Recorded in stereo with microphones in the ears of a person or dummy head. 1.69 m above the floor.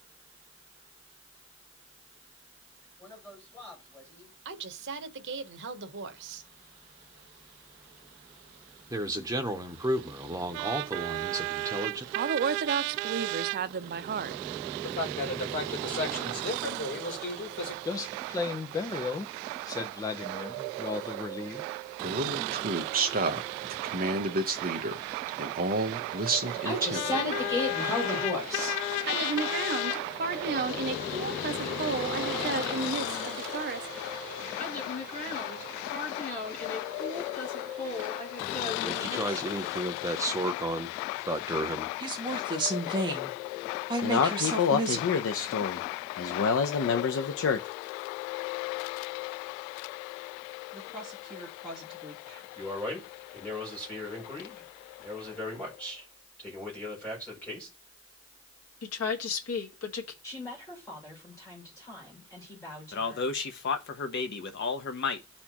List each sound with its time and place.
3.0 s a man speaking: 15° left (ahead or behind), 8 m
4.5 s a woman speaking: 65° right (ahead or behind), 1.0 m
8.9 s a man speaking: 20° right (ahead or behind), 0.6 m
12.2 s a woman speaking: 55° right (ahead or behind), 0.5 m
14.8 s a man speaking: 50° left (ahead or behind), 3 m
17.9 s a man speaking: 20° left (ahead or behind), 0.6 m
22.0 s a man speaking: 45° right (ahead or behind), 0.8 m
26.6 s a woman speaking: 15° left (ahead or behind), 5.5 m
29.1 s a woman speaking: 50° right (ahead or behind), 0.8 m
34.6 s a woman speaking: 50° left (ahead or behind), 4 m
38.8 s a man speaking: 20° right (ahead or behind), 0.6 m
42.0 s a woman speaking: 25° right (ahead or behind), 1.2 m
44.0 s a man speaking: 70° left (ahead or behind), 0.6 m
50.7 s a woman speaking: 5° right (ahead or behind), 1.5 m
52.5 s a man speaking: 5° left (ahead or behind), 3 m
58.8 s a woman speaking: 80° left, 1.4 m
60.2 s a woman speaking: 15° left (ahead or behind), 5 m
62.9 s a man speaking: 55° left (ahead or behind), 0.9 m